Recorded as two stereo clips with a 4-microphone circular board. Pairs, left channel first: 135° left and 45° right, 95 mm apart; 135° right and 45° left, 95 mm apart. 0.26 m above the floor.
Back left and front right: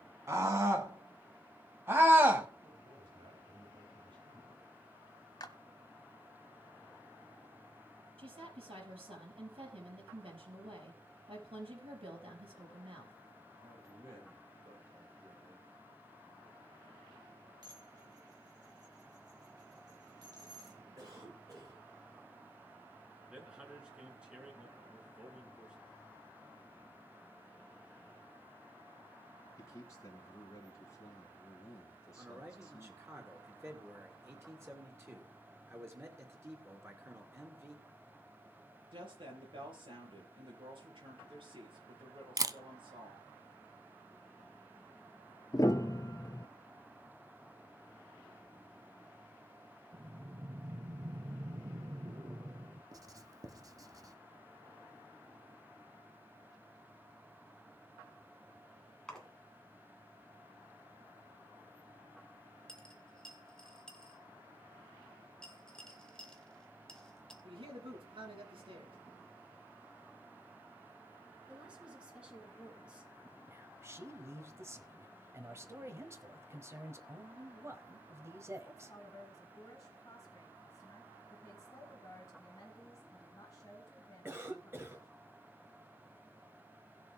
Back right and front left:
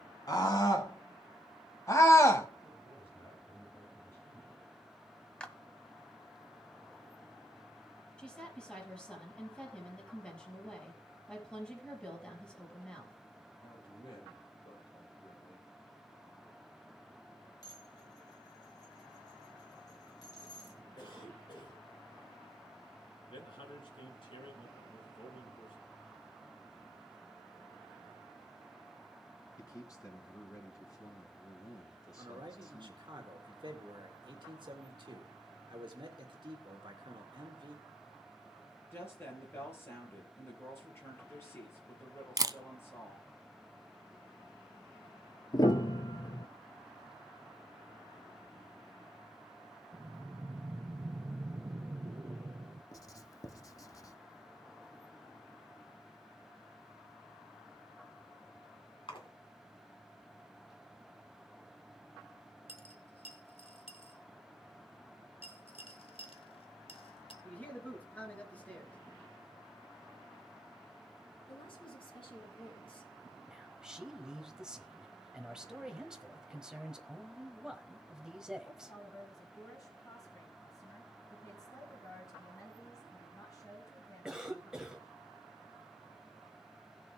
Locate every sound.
0.3 s a scream: 100° right, 3 m
2.6 s a man speaking: 75° right, 8.5 m
5.4 s a clap: 150° left, 1.0 m
8.2 s a woman speaking: 55° right, 5.5 m
13.5 s a man speaking: 100° right, 10 m
17.6 s dishes clattering: 90° right, 3 m
21.0 s a cough: 95° right, 9 m
23.3 s a man speaking: 125° right, 3.5 m
29.6 s a man speaking: 175° right, 3 m
32.2 s a man speaking: 15° left, 3 m
38.9 s a woman speaking: 70° right, 5 m
42.4 s a camera shutter: straight ahead, 0.6 m
45.5 s a piano: 175° right, 0.8 m
49.9 s breathing: 15° left, 0.6 m
52.9 s writing: 90° right, 0.7 m
59.1 s a splash: 145° right, 2.5 m
62.7 s a dropped coin: 145° right, 1.4 m
67.4 s a man speaking: 60° right, 3.5 m
71.5 s a woman speaking: 125° right, 3.5 m
73.5 s a man speaking: 30° right, 1.2 m
78.6 s a woman speaking: straight behind, 2.5 m
84.2 s a cough: 25° right, 1.1 m